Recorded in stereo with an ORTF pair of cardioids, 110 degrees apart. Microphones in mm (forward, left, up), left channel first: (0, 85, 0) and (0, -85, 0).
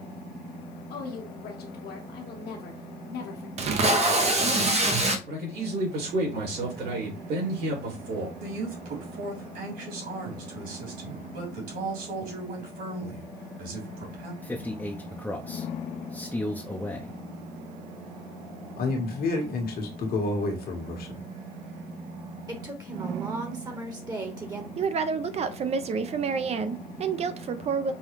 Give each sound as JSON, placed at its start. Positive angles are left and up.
{"t": 0.9, "sound": "a woman speaking", "azimuth_deg": 65, "distance_m": 1.4}
{"t": 3.6, "sound": "tape being pulled", "azimuth_deg": -40, "distance_m": 0.7}
{"t": 5.3, "sound": "a man speaking", "azimuth_deg": -65, "distance_m": 2.5}
{"t": 8.4, "sound": "a man speaking", "azimuth_deg": -60, "distance_m": 3.0}
{"t": 14.4, "sound": "a man speaking", "azimuth_deg": 10, "distance_m": 0.7}
{"t": 18.8, "sound": "a man speaking", "azimuth_deg": 65, "distance_m": 1.4}
{"t": 22.5, "sound": "a woman speaking", "azimuth_deg": -25, "distance_m": 1.2}
{"t": 24.8, "sound": "a woman speaking", "azimuth_deg": -40, "distance_m": 0.6}